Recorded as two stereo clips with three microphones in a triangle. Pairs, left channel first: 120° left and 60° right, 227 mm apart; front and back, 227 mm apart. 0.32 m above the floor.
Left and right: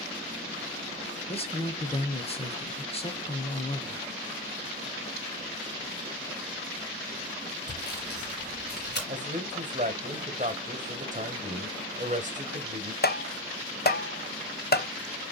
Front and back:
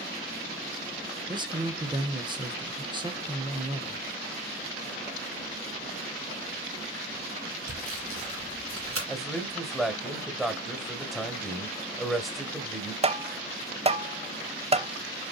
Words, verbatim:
This cannot be done with safety, except on one level. As Lint was lacking, the doctor, for the time being, arrested the bleeding.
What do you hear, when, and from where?
1.3 s a man speaking: 140° left, 1.0 m
7.7 s sawing: 160° left, 2.5 m
9.1 s a man speaking: 90° right, 1.5 m
13.0 s tapping: 130° left, 0.5 m